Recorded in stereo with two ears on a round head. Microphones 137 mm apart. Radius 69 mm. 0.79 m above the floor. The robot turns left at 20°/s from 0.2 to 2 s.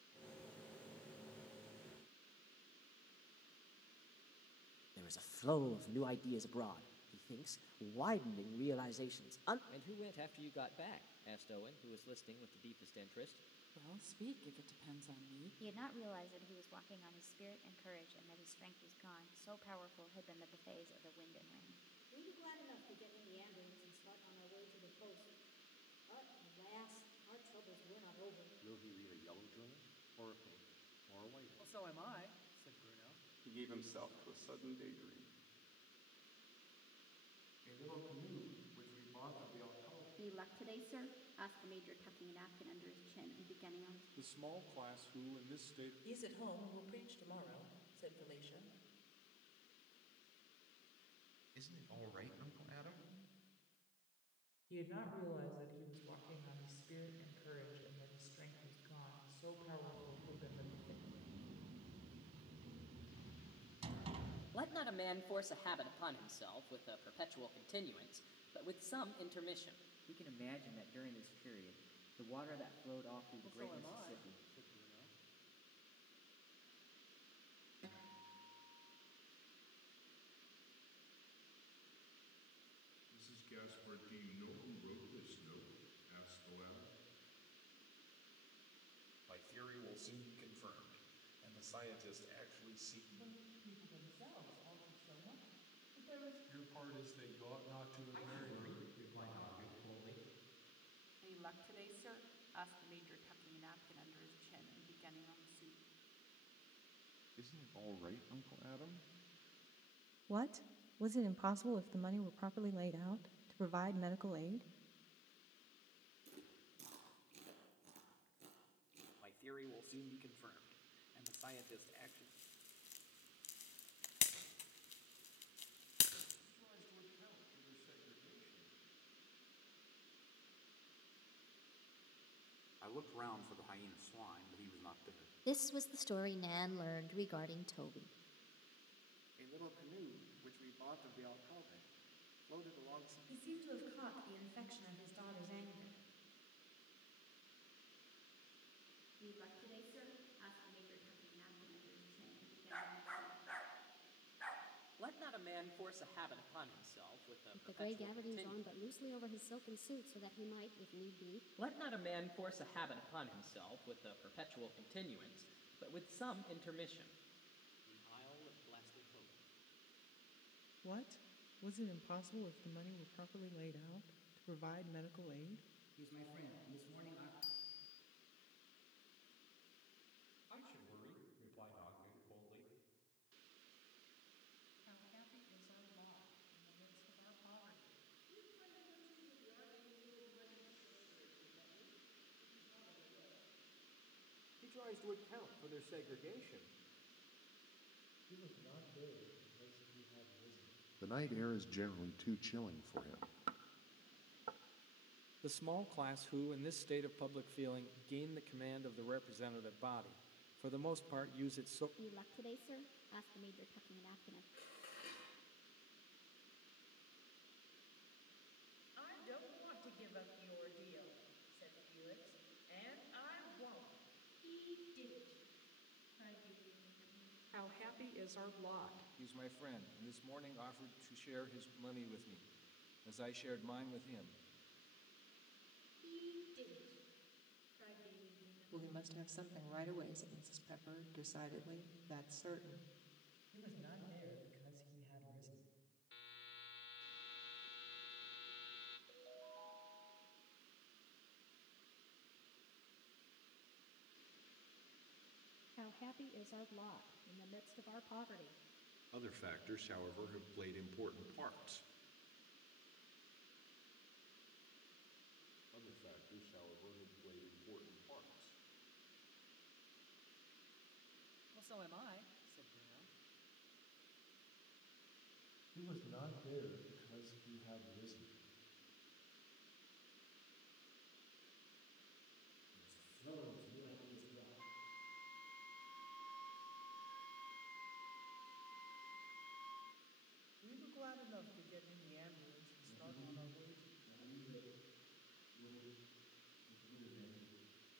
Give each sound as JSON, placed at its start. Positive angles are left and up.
{"t": 5.0, "sound": "a man speaking", "side_deg": 25, "distance_m": 0.6}
{"t": 9.7, "sound": "a man speaking", "side_deg": 45, "distance_m": 0.6}
{"t": 13.8, "sound": "a woman speaking", "side_deg": -30, "distance_m": 1.1}
{"t": 15.6, "sound": "a woman speaking", "side_deg": 5, "distance_m": 0.9}
{"t": 22.1, "sound": "a woman speaking", "side_deg": 40, "distance_m": 3.0}
{"t": 28.6, "sound": "a man speaking", "side_deg": 25, "distance_m": 1.6}
{"t": 31.6, "sound": "a man speaking", "side_deg": 15, "distance_m": 1.5}
{"t": 33.5, "sound": "a man speaking", "side_deg": -25, "distance_m": 2.0}
{"t": 37.6, "sound": "a man speaking", "side_deg": 15, "distance_m": 6.5}
{"t": 40.2, "sound": "a woman speaking", "side_deg": -5, "distance_m": 1.5}
{"t": 44.2, "sound": "a man speaking", "side_deg": -35, "distance_m": 1.6}
{"t": 46.0, "sound": "a woman speaking", "side_deg": 65, "distance_m": 3.5}
{"t": 51.5, "sound": "a man speaking", "side_deg": -80, "distance_m": 3.5}
{"t": 54.7, "sound": "a woman speaking", "side_deg": 75, "distance_m": 3.5}
{"t": 59.9, "sound": "a sliding door", "side_deg": -45, "distance_m": 3.5}
{"t": 64.5, "sound": "a man speaking", "side_deg": 25, "distance_m": 1.3}
{"t": 70.1, "sound": "a man speaking", "side_deg": 10, "distance_m": 1.3}
{"t": 73.4, "sound": "a man speaking", "side_deg": 20, "distance_m": 1.8}
{"t": 77.8, "sound": "a guitar", "side_deg": -65, "distance_m": 7.0}
{"t": 83.1, "sound": "a man speaking", "side_deg": 85, "distance_m": 6.0}
{"t": 89.3, "sound": "a man speaking", "side_deg": -20, "distance_m": 3.5}
{"t": 93.1, "sound": "a woman speaking", "side_deg": -30, "distance_m": 5.0}
{"t": 96.5, "sound": "a man speaking", "side_deg": -5, "distance_m": 4.5}
{"t": 98.1, "sound": "a man speaking", "side_deg": 80, "distance_m": 6.0}
{"t": 101.2, "sound": "a woman speaking", "side_deg": -15, "distance_m": 2.5}
{"t": 107.4, "sound": "a man speaking", "side_deg": -20, "distance_m": 0.9}
{"t": 110.3, "sound": "a woman speaking", "side_deg": -20, "distance_m": 0.6}
{"t": 116.2, "sound": "chewing", "side_deg": -45, "distance_m": 4.5}
{"t": 119.2, "sound": "a man speaking", "side_deg": 15, "distance_m": 1.5}
{"t": 121.3, "sound": "a pop", "side_deg": 50, "distance_m": 1.8}
{"t": 126.4, "sound": "a man speaking", "side_deg": -50, "distance_m": 6.0}
{"t": 132.8, "sound": "a man speaking", "side_deg": 15, "distance_m": 1.9}
{"t": 135.5, "sound": "a woman speaking", "side_deg": 25, "distance_m": 0.7}
{"t": 139.4, "sound": "a man speaking", "side_deg": -65, "distance_m": 2.0}
{"t": 143.3, "sound": "a woman speaking", "side_deg": -55, "distance_m": 4.0}
{"t": 149.2, "sound": "a woman speaking", "side_deg": -10, "distance_m": 9.0}
{"t": 152.7, "sound": "a dog barking", "side_deg": 5, "distance_m": 3.5}
{"t": 155.0, "sound": "a man speaking", "side_deg": -15, "distance_m": 1.7}
{"t": 157.5, "sound": "a woman speaking", "side_deg": 35, "distance_m": 0.9}
{"t": 161.6, "sound": "a man speaking", "side_deg": 10, "distance_m": 1.3}
{"t": 167.9, "sound": "a man speaking", "side_deg": 50, "distance_m": 2.5}
{"t": 170.8, "sound": "a woman speaking", "side_deg": 55, "distance_m": 0.7}
{"t": 176.0, "sound": "a man speaking", "side_deg": 70, "distance_m": 7.5}
{"t": 177.4, "sound": "a bicycle bell", "side_deg": 75, "distance_m": 4.5}
{"t": 180.5, "sound": "a man speaking", "side_deg": 40, "distance_m": 4.5}
{"t": 184.9, "sound": "a woman speaking", "side_deg": 80, "distance_m": 4.5}
{"t": 188.3, "sound": "a woman speaking", "side_deg": -55, "distance_m": 9.5}
{"t": 194.6, "sound": "a man speaking", "side_deg": -15, "distance_m": 1.7}
{"t": 198.3, "sound": "a man speaking", "side_deg": 40, "distance_m": 4.0}
{"t": 201.0, "sound": "a man speaking", "side_deg": 25, "distance_m": 0.7}
{"t": 203.0, "sound": "knocking", "side_deg": -40, "distance_m": 0.6}
{"t": 205.4, "sound": "a man speaking", "side_deg": -40, "distance_m": 0.7}
{"t": 212.0, "sound": "a woman speaking", "side_deg": 35, "distance_m": 0.7}
{"t": 214.5, "sound": "dishes clattering", "side_deg": 60, "distance_m": 6.5}
{"t": 219.0, "sound": "a woman speaking", "side_deg": 75, "distance_m": 4.5}
{"t": 224.4, "sound": "a woman speaking", "side_deg": 65, "distance_m": 6.0}
{"t": 227.5, "sound": "a woman speaking", "side_deg": -80, "distance_m": 2.0}
{"t": 229.2, "sound": "a man speaking", "side_deg": 0, "distance_m": 1.3}
{"t": 236.0, "sound": "a woman speaking", "side_deg": -50, "distance_m": 10.0}
{"t": 238.7, "sound": "a woman speaking", "side_deg": -35, "distance_m": 1.5}
{"t": 243.5, "sound": "a man speaking", "side_deg": -70, "distance_m": 7.5}
{"t": 246.1, "sound": "a buzzer", "side_deg": 80, "distance_m": 1.7}
{"t": 249.1, "sound": "a ringtone", "side_deg": 30, "distance_m": 6.5}
{"t": 255.8, "sound": "a woman speaking", "side_deg": 45, "distance_m": 0.8}
{"t": 259.1, "sound": "a man speaking", "side_deg": -70, "distance_m": 1.9}
{"t": 265.7, "sound": "a man speaking", "side_deg": 50, "distance_m": 2.5}
{"t": 271.5, "sound": "a man speaking", "side_deg": -35, "distance_m": 1.2}
{"t": 275.8, "sound": "a man speaking", "side_deg": 30, "distance_m": 4.0}
{"t": 282.7, "sound": "a man speaking", "side_deg": 55, "distance_m": 8.5}
{"t": 284.6, "sound": "a flute", "side_deg": 5, "distance_m": 0.7}
{"t": 290.6, "sound": "a woman speaking", "side_deg": -45, "distance_m": 3.0}
{"t": 292.9, "sound": "a man speaking", "side_deg": 80, "distance_m": 9.0}